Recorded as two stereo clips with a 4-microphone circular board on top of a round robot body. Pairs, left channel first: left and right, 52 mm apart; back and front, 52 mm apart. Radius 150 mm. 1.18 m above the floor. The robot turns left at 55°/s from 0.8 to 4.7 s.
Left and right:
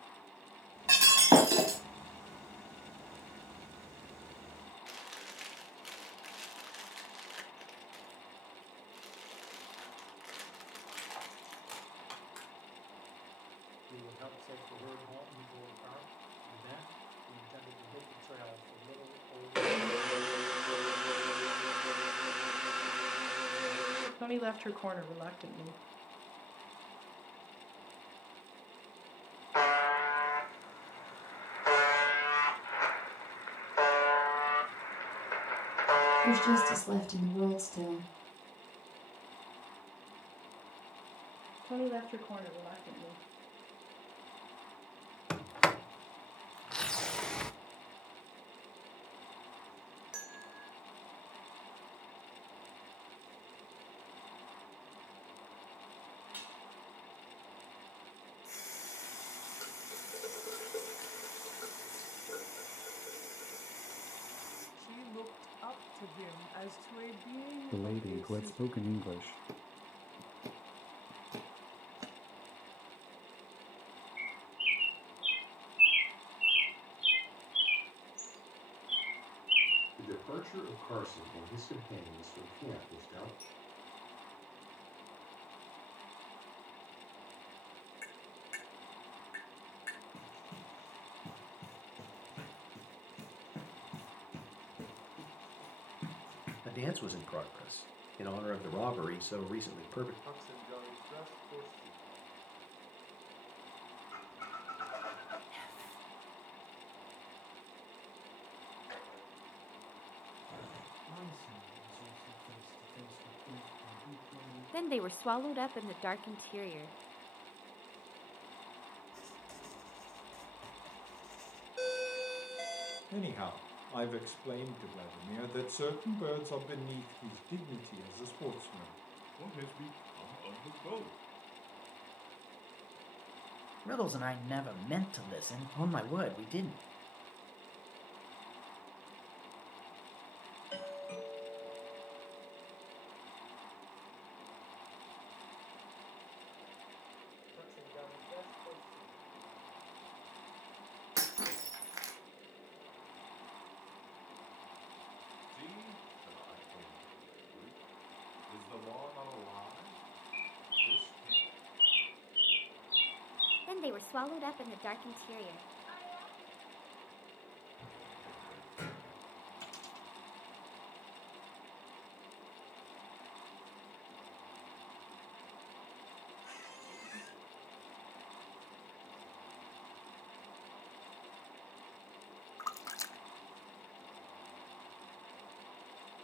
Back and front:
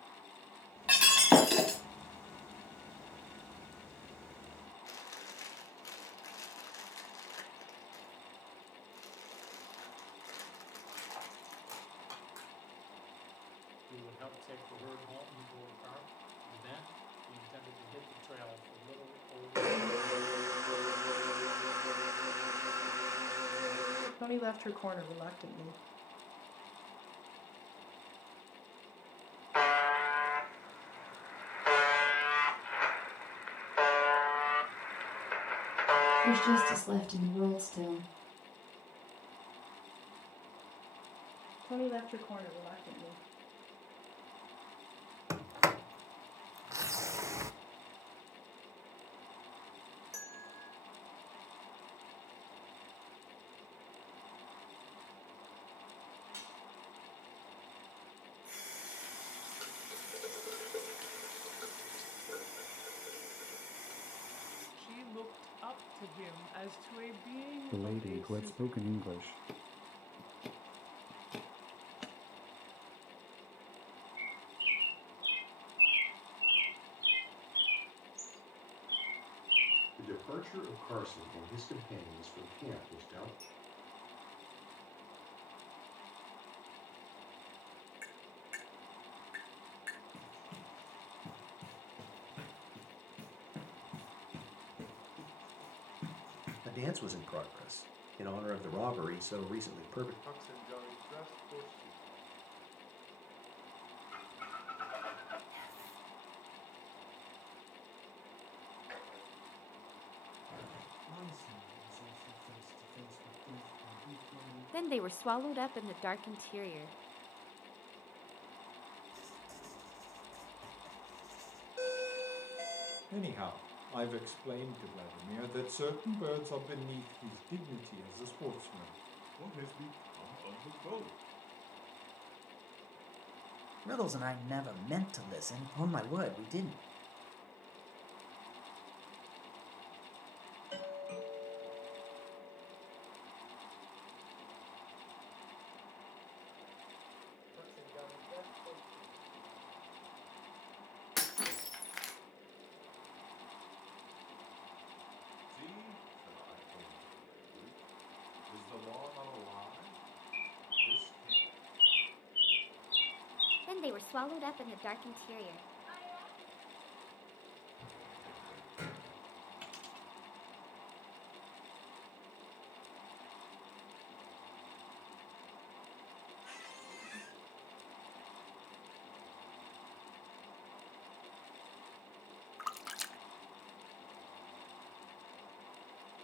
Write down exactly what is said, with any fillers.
We would help take the herd home into our event. We intended to hit the trail a little over. Tony left her corner reluctantly. There's justice left in the world still. Tony left her corner reluctantly. Up to him as to a being the lady who had spoken English. The departure of Carson and his companions from camp was doubtful. A dance was in progress in honor of the robbery so recently perpetrated. Then they were swallowed up in the dark interior. Anyhow, I've explained to Vladimir that certain birds are beneath his dignity as a sportsman. What has become of the boat? Riddles and I never meant to listen. On my word, we didn't. Then they were swallowed up in the dark interior.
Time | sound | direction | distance
0.9 | breaking glass | 60° right | 1.3 m
4.9 | chewing | 175° right | 1.9 m
10.9 | crushing | 10° left | 4.5 m
13.9 | a man speaking | 90° right | 3 m
19.6 | a blender | 10° right | 1.6 m
24.2 | a woman speaking | 165° right | 1.2 m
29.5 | a buzzer | 110° left | 1.2 m
36.2 | a woman speaking | 70° left | 7 m
41.6 | a woman speaking | 135° right | 1.8 m
45.3 | a sliding door | 15° left | 1.0 m
50.1 | a bell | 15° right | 2.5 m
56.3 | dishes clattering | 35° right | 3 m
58.5 | a running tap | 70° left | 3.5 m
64.8 | a woman speaking | 75° left | 1.2 m
67.7 | a man speaking | 45° left | 0.6 m
69.5 | ticking | 85° right | 0.6 m
74.2 | a bird | 15° right | 1.9 m
80.0 | a man speaking | 100° left | 3.5 m
83.4 | a clink | 40° left | 4 m
88.0 | tapping | 50° left | 5.5 m
90.1 | running footsteps | 85° left | 4 m
96.7 | a man speaking | 35° left | 1.6 m
100.2 | a man speaking | 105° right | 1.8 m
104.1 | a squeak | 120° left | 0.9 m
105.5 | whispering | 10° left | 4 m
108.9 | a drawer | 65° left | 7 m
111.1 | a man speaking | 25° left | 3.5 m
114.7 | a woman speaking | 135° left | 0.6 m
119.1 | writing | 15° left | 7 m
121.8 | a doorbell | 5° right | 1.7 m
123.1 | a man speaking | 45° left | 1.9 m
129.4 | a man speaking | 35° left | 2.0 m
133.8 | a man speaking | 30° left | 1.3 m
140.7 | a doorbell | 45° left | 4 m
147.5 | a man speaking | 65° left | 7 m
151.2 | breaking glass | 90° right | 0.8 m
155.5 | a man speaking | 35° left | 4.5 m
160.3 | a bird | 125° left | 1.0 m
163.7 | a woman speaking | 130° left | 0.8 m
165.8 | a child speaking | 65° left | 5.5 m
167.8 | a cupboard door | 45° left | 3.5 m
169.6 | a dropped coin | 65° left | 7 m
176.4 | a squeak | 90° left | 4 m
182.6 | a splash | 85° left | 0.5 m